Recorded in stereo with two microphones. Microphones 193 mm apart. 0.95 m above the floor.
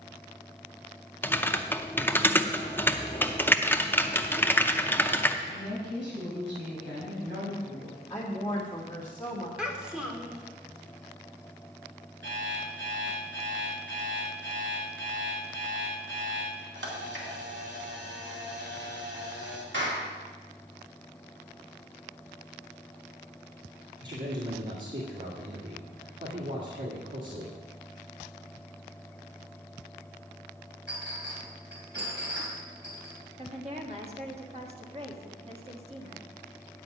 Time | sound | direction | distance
1.2 | typing on a keyboard | 10° left (ahead or behind) | 0.6 m
5.5 | a woman speaking | 80° right | 5.5 m
8.1 | a woman speaking | 10° left (ahead or behind) | 2 m
9.6 | a child speaking | 5° right (ahead or behind) | 1.9 m
12.2 | an alarm clock | 85° right | 5.5 m
16.8 | a camera shutter | 70° right (ahead or behind) | 2 m
19.7 | a clap | 75° right (ahead or behind) | 2 m
24.0 | a man speaking | 80° right | 1.9 m
30.9 | a clink | 65° right (ahead or behind) | 3 m
33.4 | a woman speaking | 30° right (ahead or behind) | 1.5 m